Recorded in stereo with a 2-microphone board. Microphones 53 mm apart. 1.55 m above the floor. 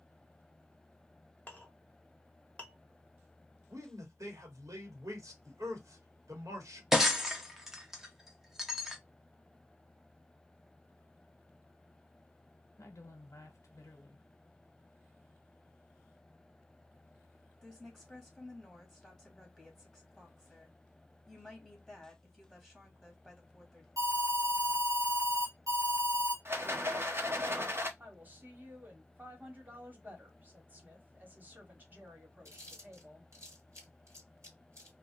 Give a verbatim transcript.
When they have laid waste the earth, the marsh. Magdalene laughed bitterly. There's an express from the north stops at Rugby at six o'clock, sir. You might need that if you left Shorncliffe by the four thirty. I will see you in five hundred dollars better, said Smith, as his servant Jerry approached the table.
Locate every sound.
1.5 s a clink: 30° left (ahead or behind), 0.7 m
3.7 s a man speaking: 85° right, 1.3 m
6.9 s breaking glass: 5° right (ahead or behind), 0.6 m
12.8 s a woman speaking: 70° left (ahead or behind), 0.8 m
17.6 s a woman speaking: 5° right (ahead or behind), 1.0 m
24.0 s an alarm: 85° right, 1.6 m
26.4 s a rattle: 45° right (ahead or behind), 0.7 m
28.0 s a woman speaking: 35° right (ahead or behind), 1.1 m
32.5 s chewing: 60° right (ahead or behind), 1.8 m